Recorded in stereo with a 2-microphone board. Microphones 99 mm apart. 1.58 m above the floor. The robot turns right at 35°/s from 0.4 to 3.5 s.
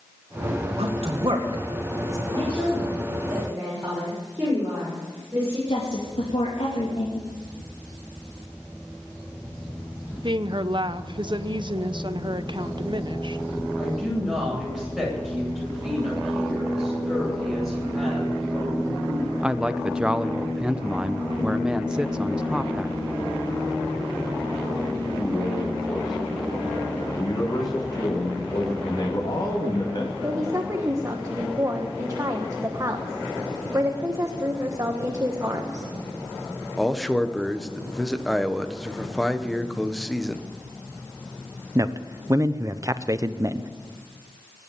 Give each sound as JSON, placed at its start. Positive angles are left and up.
{"t": 0.8, "sound": "a man speaking", "side_deg": -80, "distance_m": 1.8}
{"t": 2.3, "sound": "a woman speaking", "azimuth_deg": 155, "distance_m": 6.0}
{"t": 5.7, "sound": "a woman speaking", "side_deg": 85, "distance_m": 3.0}
{"t": 10.2, "sound": "a woman speaking", "side_deg": -50, "distance_m": 0.9}
{"t": 13.8, "sound": "a woman speaking", "side_deg": -5, "distance_m": 9.5}
{"t": 19.4, "sound": "a man speaking", "side_deg": -10, "distance_m": 0.7}
{"t": 25.2, "sound": "a man speaking", "side_deg": 40, "distance_m": 6.5}
{"t": 28.9, "sound": "a man speaking", "side_deg": 50, "distance_m": 2.0}
{"t": 30.2, "sound": "a woman speaking", "side_deg": -35, "distance_m": 1.3}
{"t": 36.8, "sound": "a man speaking", "side_deg": 0, "distance_m": 1.2}
{"t": 41.8, "sound": "a man speaking", "side_deg": -30, "distance_m": 0.8}